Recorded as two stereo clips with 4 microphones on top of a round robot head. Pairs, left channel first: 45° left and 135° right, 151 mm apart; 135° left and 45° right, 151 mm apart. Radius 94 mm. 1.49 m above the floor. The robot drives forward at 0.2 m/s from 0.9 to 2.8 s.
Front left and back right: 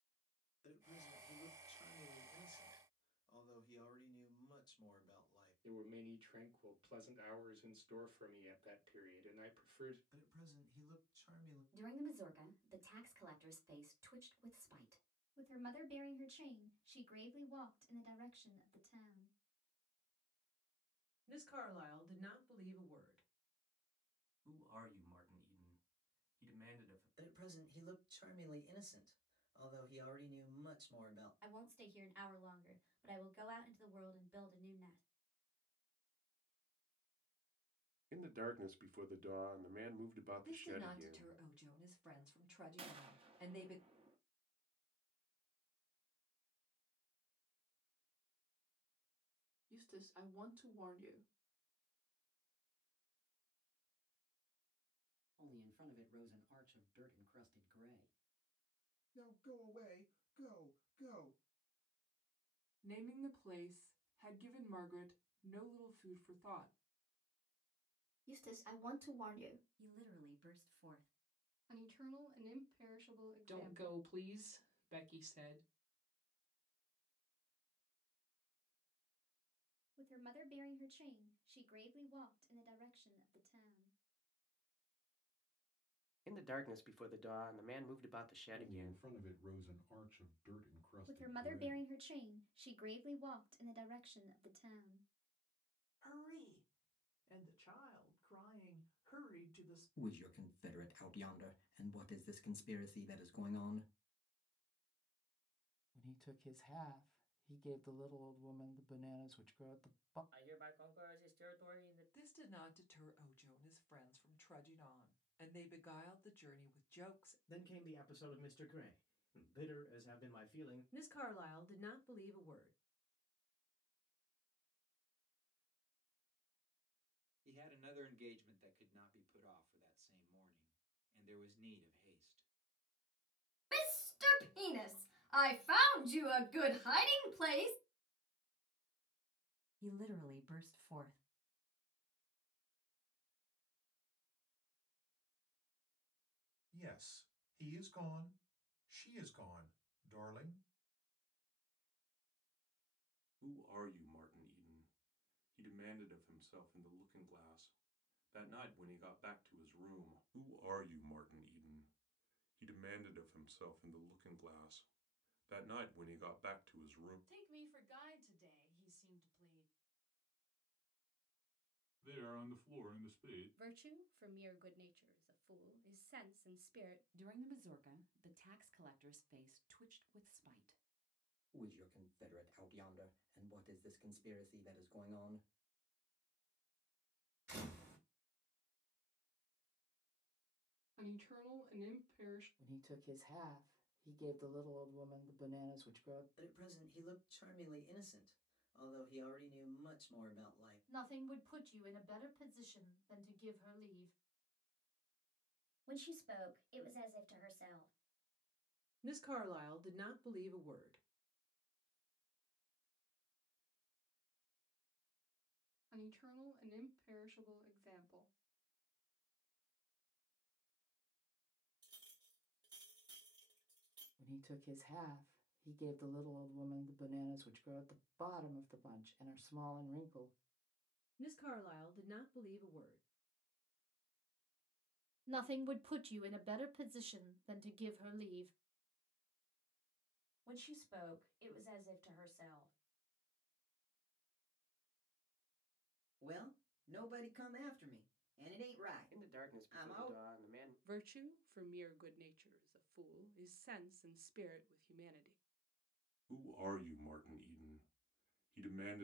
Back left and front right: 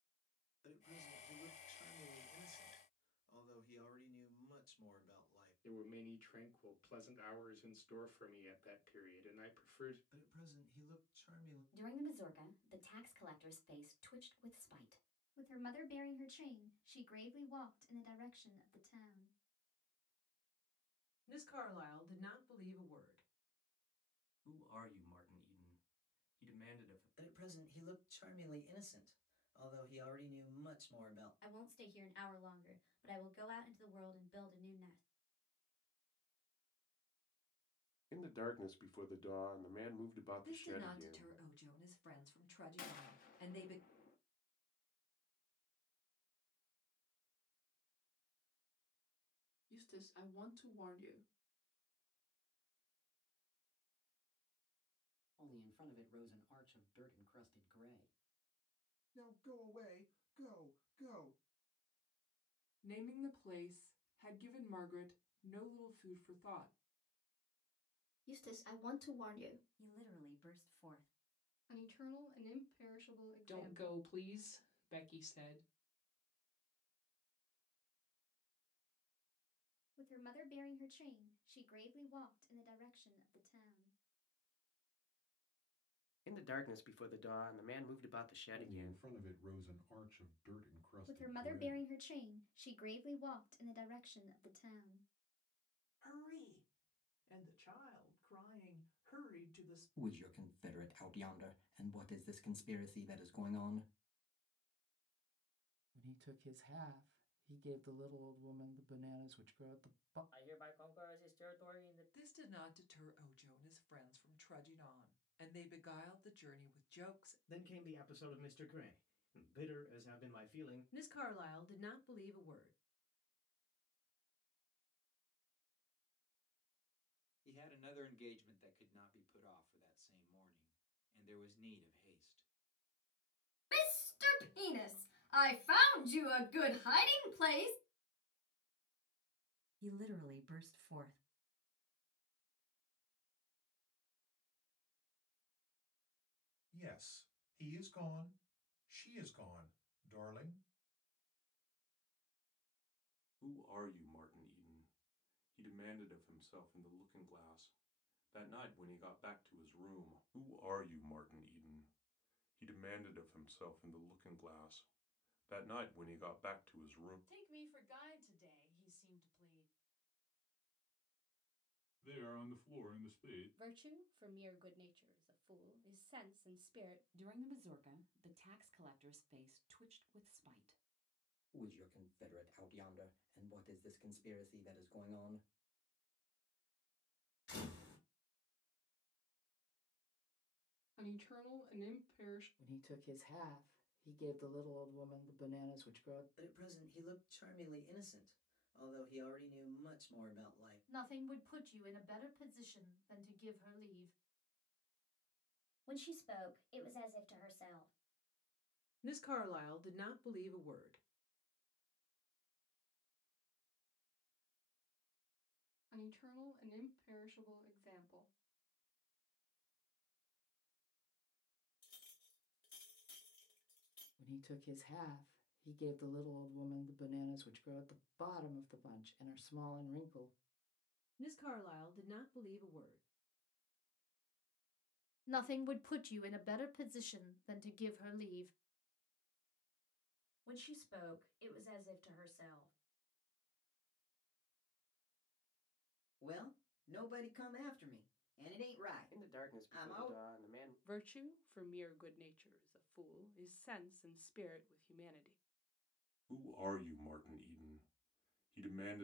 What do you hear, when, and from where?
0.6 s a man speaking: 90° left, 1.0 m; by 5.5 s 110° left, 1.1 m
5.6 s a man speaking: 170° left, 1.9 m
10.1 s a man speaking: 155° left, 2.5 m
11.7 s a woman speaking: 150° left, 2.0 m
15.4 s a woman speaking: 175° left, 2 m
21.3 s a woman speaking: 140° left, 1.8 m
24.4 s a man speaking: 155° left, 2.5 m
27.2 s a man speaking: 160° left, 2 m
31.4 s a woman speaking: 145° left, 2 m
38.1 s a man speaking: 165° right, 0.5 m
40.4 s a woman speaking: 140° left, 0.9 m
42.8 s a gunshot: 170° left, 0.6 m
49.7 s a woman speaking: 145° left, 1.5 m
55.4 s a man speaking: 165° right, 1.8 m
59.1 s a man speaking: 80° left, 1.1 m
62.8 s a woman speaking: 145° left, 2 m
68.3 s a woman speaking: 150° left, 2 m
69.8 s a woman speaking: 150° right, 1.2 m
71.7 s a woman speaking: 165° left, 1.5 m
73.5 s a woman speaking: straight behind, 1.2 m
80.0 s a woman speaking: 175° left, 0.9 m
86.3 s a man speaking: 135° left, 0.6 m
88.5 s a man speaking: 150° left, 2 m
91.1 s a woman speaking: 170° left, 1.0 m
96.0 s a woman speaking: 120° left, 1.3 m
100.0 s a man speaking: 75° left, 0.8 m
106.0 s a woman speaking: 45° right, 0.6 m
110.3 s a man speaking: 155° right, 1.2 m
112.1 s a woman speaking: 120° left, 0.8 m
117.5 s a man speaking: 115° left, 0.9 m
120.9 s a woman speaking: 120° left, 1.0 m
127.5 s a man speaking: straight behind, 1.0 m
133.7 s a shout: 135° left, 1.2 m
139.8 s a woman speaking: 55° right, 0.6 m
146.7 s a man speaking: 160° left, 2.5 m
153.4 s a man speaking: 165° right, 1.0 m
160.3 s a man speaking: 145° right, 0.8 m
167.3 s a woman speaking: straight behind, 2 m
172.0 s a man speaking: 165° left, 2.5 m
173.6 s a woman speaking: 105° right, 0.6 m
177.1 s a woman speaking: 95° right, 0.6 m
181.5 s a man speaking: 165° left, 1.8 m
187.5 s a camera shutter: 150° left, 1.9 m
191.0 s a woman speaking: straight behind, 1.3 m
192.6 s a woman speaking: 160° left, 1.5 m
196.4 s a man speaking: 105° left, 1.1 m
200.9 s a woman speaking: 170° left, 2 m
205.9 s a woman speaking: 165° right, 1.8 m
209.0 s a woman speaking: 160° left, 0.9 m
215.9 s a woman speaking: 155° left, 1.7 m
221.8 s a clink: 165° left, 1.2 m
224.2 s a woman speaking: 150° left, 0.8 m
231.2 s a woman speaking: 80° left, 1.0 m
235.3 s a woman speaking: 170° left, 0.5 m
240.5 s a woman speaking: 155° left, 2 m
246.2 s a man speaking: 175° left, 0.9 m
249.1 s a man speaking: 160° right, 0.8 m
250.8 s a woman speaking: 145° right, 0.5 m
256.3 s a man speaking: 165° right, 1.7 m